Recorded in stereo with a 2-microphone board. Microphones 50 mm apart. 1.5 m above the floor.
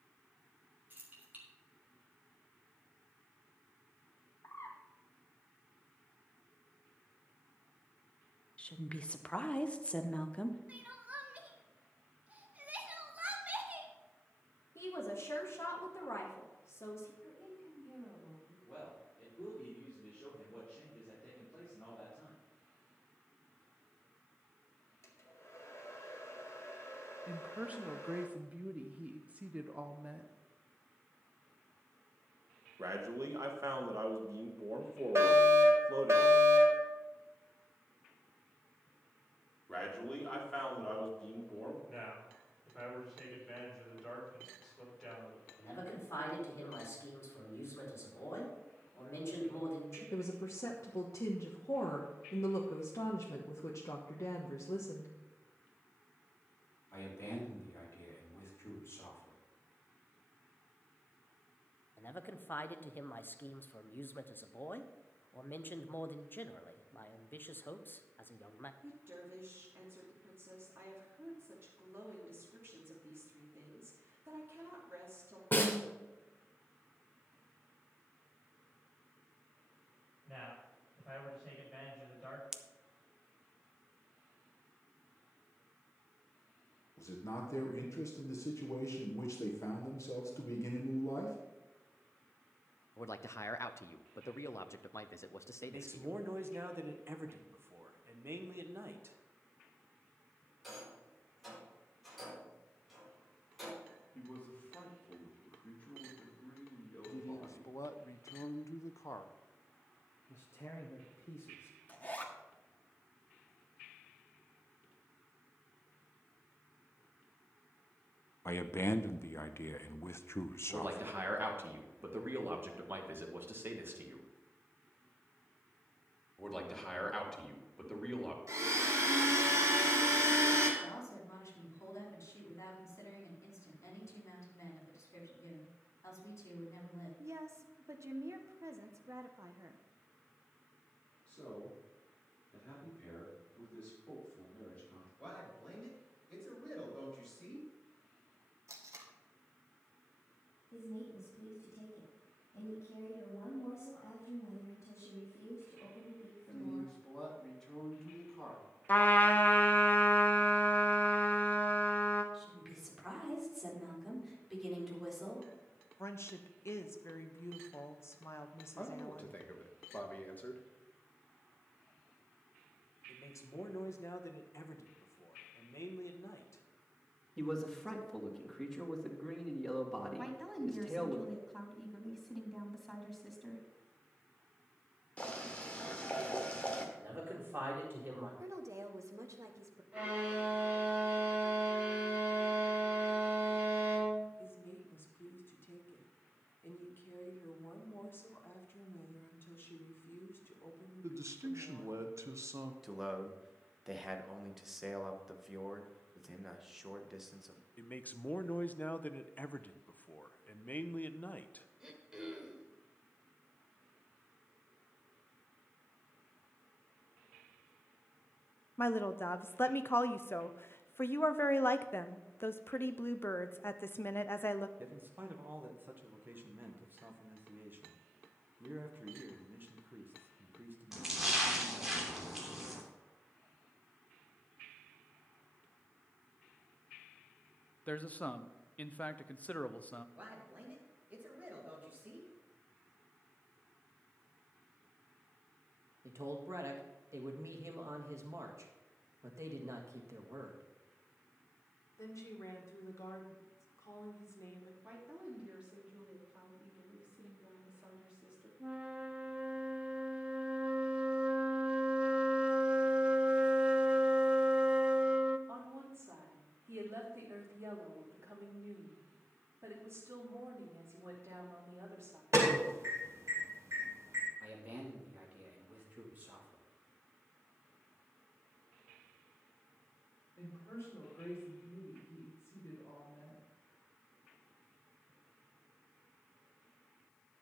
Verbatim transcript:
Shouldn't be surprised, said Malcolm. They don't love me. They don't love me. He was a sure shot with the rifle, so's he incomparable. Well, it will be amusing to show him what changes have taken place in all that time. In personal grace and beauty, he exceeded all men. Gradually, I found that I was being borne forward, floating. Gradually, I found that I was being born. Now, if I were to take advantage of the darkness and slip down the... Never confided to him my schemes for amusement as a boy, or mentioned more than... There was a perceptible tinge of horror in the look of astonishment with which Doctor Danvers listened. I abandoned the idea and withdrew softly. I never confided to him my schemes for amusement as a boy, or mentioned more than generally my ambitious hopes as a young man. Good dervish, answered the princess, I have heard such glowing descriptions of these three things that I cannot rest till... Now, if I were to take advantage of the dark... Was it not their interest in the situation in which they found themselves to begin a new life? I would like to hire out to you, but the real object of my visit was to say this. It makes more noise now than it ever did before, and mainly at night. He was a frightful little creature with a green and yellow body. His blood returned to the car. He was tearing her to pieces. I abandoned the idea and withdrew softly. I would like to hire out to you, but the real object of my visit was to say this to you. I would like to hire out to you, but the real object... I also admonished him to hold up and shoot without considering an instant any two mounted men of the description given, else we two would never live. Yes, but your mere presence gratified her. So, that happy pair with this hopeful marriage contract. Why blame it? It's a riddle, don't you see? His mate was pleased to take it, and he carried her one morsel after another until she refused to open her beak for more. His blood returned to the car. Shouldn't be surprised, said Malcolm, beginning to whistle. Friendship is very beautiful, smiled Missus Allen. I don't know what to think of it, Bobby answered. It makes more noise now than it ever did before, and mainly at night. He was a frightful-looking creature with a green and yellow body. Why, Ellen here, said Juliet Cloud eagerly, sitting down beside her sister. Never confided to him on... Colonel Dale was much like his... His mate was pleased to take it, and he carried her one morsel after another until she refused to open her... The distinction led to some... To load, they had only to sail up the fjord within a short distance of... It makes more noise now than it ever did before, and mainly at night. My little doves, let me call you so, for you are very like them, those pretty blue birds, at this minute as I look... Yet in spite of all that such a vocation meant of self-renunciation, year after year the mission increased, increased in mission. There's a sum, in fact a considerable sum. Why blame it? It's a riddle, don't you see? They told Braddock they would meet him on his march, but they did not keep their word. Then she ran through the gardens, calling his name, and quite Ellen dear, said Juliet Cloud eagerly, sitting down beside her sister. On one side, he had left the earth yellow with becoming noon, but it was still morning as he went down on the other side. I abandoned the idea and withdrew softly. In personal grace and beauty, he exceeded all men.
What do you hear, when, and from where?
0.9 s keys jangling: 35° right (ahead or behind), 3 m
4.4 s a bird: 65° left (ahead or behind), 1.3 m
8.6 s a woman speaking: 25° left (ahead or behind), 0.9 m
10.7 s crying: 30° right (ahead or behind), 1.3 m
14.8 s a woman speaking: 60° left (ahead or behind), 1.8 m
17.2 s a woman speaking: 10° left (ahead or behind), 6.5 m
18.6 s a man speaking: 20° left (ahead or behind), 3.5 m
25.0 s a hair dryer: 65° left (ahead or behind), 1.8 m
27.3 s a woman speaking: 25° right (ahead or behind), 0.7 m
32.8 s a man speaking: 85° right, 1.8 m
35.1 s a fire alarm: 65° right (ahead or behind), 4.5 m
39.7 s a man speaking: 15° left (ahead or behind), 3.5 m
41.9 s a man speaking: 5° left (ahead or behind), 5 m
45.6 s a man speaking: 55° left (ahead or behind), 4.5 m
50.1 s a woman speaking: 80° left, 1.2 m
56.9 s a man speaking: 55° left (ahead or behind), 3.5 m
62.0 s a man speaking: 40° left (ahead or behind), 0.8 m
68.8 s a woman speaking: 50° right (ahead or behind), 2.5 m
75.5 s a snare drum: 35° left (ahead or behind), 2.5 m
80.2 s a man speaking: 5° right (ahead or behind), 6 m
82.5 s a pop: 10° right (ahead or behind), 0.7 m
87.0 s a man speaking: 75° left (ahead or behind), 1.5 m
93.0 s a man speaking: 65° left (ahead or behind), 0.6 m
95.6 s a man speaking: 55° right (ahead or behind), 1.2 m
100.6 s a rattle: centre (ahead or behind), 6 m
104.1 s a man speaking: 30° left (ahead or behind), 2.5 m
107.1 s a man speaking: 80° left, 0.8 m
110.3 s a man speaking: 60° left (ahead or behind), 1.0 m
111.9 s a zipper: 30° left (ahead or behind), 1.4 m
118.5 s a man speaking: 55° left (ahead or behind), 0.7 m
120.7 s a man speaking: 45° right (ahead or behind), 1.7 m
126.4 s a man speaking: 10° left (ahead or behind), 2.5 m
128.5 s a blender: 80° right, 2.5 m
130.8 s a woman speaking: 75° left (ahead or behind), 4 m
137.2 s a woman speaking: 70° right (ahead or behind), 0.8 m
141.3 s a man speaking: 25° left (ahead or behind), 4.5 m
145.2 s a man speaking: 15° left (ahead or behind), 6 m
148.7 s tape being pulled: 70° right (ahead or behind), 1.7 m
150.7 s a woman speaking: 75° left (ahead or behind), 3.5 m
156.5 s a man speaking: 10° left (ahead or behind), 2.5 m
158.9 s a trumpet: 35° left (ahead or behind), 1.0 m
162.3 s a woman speaking: 5° right (ahead or behind), 4 m
166.0 s a woman speaking: 60° left (ahead or behind), 1.1 m
168.8 s a man speaking: 35° left (ahead or behind), 1.6 m
173.1 s a man speaking: 70° left (ahead or behind), 1.4 m
177.4 s a man speaking: centre (ahead or behind), 2 m
180.2 s a woman speaking: centre (ahead or behind), 3 m
185.2 s boiling: 25° left (ahead or behind), 1.8 m
186.9 s a man speaking: 45° right (ahead or behind), 4 m
188.4 s a woman speaking: 75° right (ahead or behind), 1.3 m
189.9 s a violin: 20° right (ahead or behind), 4.5 m
194.4 s a woman speaking: 45° left (ahead or behind), 1.8 m
201.0 s a man speaking: 65° right (ahead or behind), 1.1 m
202.8 s a man speaking: 5° right (ahead or behind), 1.4 m
207.8 s a man speaking: 30° left (ahead or behind), 0.6 m
211.8 s throat clearing: 15° right (ahead or behind), 1.5 m
218.8 s a woman speaking: 50° left (ahead or behind), 0.6 m
224.8 s a man speaking: 40° right (ahead or behind), 1.3 m
230.9 s a splash: 10° right (ahead or behind), 3 m
237.9 s a man speaking: 30° left (ahead or behind), 0.6 m
240.2 s a man speaking: 30° right (ahead or behind), 2.5 m
246.0 s a man speaking: 75° right (ahead or behind), 1.7 m
252.0 s a woman speaking: 75° left (ahead or behind), 2 m
254.8 s a woman speaking: 25° right (ahead or behind), 3.5 m
258.6 s a flute: 25° right (ahead or behind), 0.6 m
265.5 s a woman speaking: 55° right (ahead or behind), 4 m
272.3 s an alarm: 75° right (ahead or behind), 4 m
274.4 s a man speaking: 30° right (ahead or behind), 3 m
280.4 s a woman speaking: 45° left (ahead or behind), 4 m